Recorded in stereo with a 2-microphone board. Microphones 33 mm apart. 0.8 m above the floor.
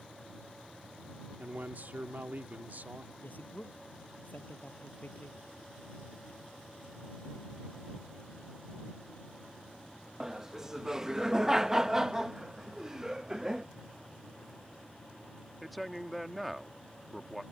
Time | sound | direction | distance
1.4 | a man speaking | 60° right (ahead or behind) | ?
3.2 | a man speaking | 65° left (ahead or behind) | ?
10.2 | laughter | 20° right (ahead or behind) | ?
15.6 | a man speaking | centre (ahead or behind) | ?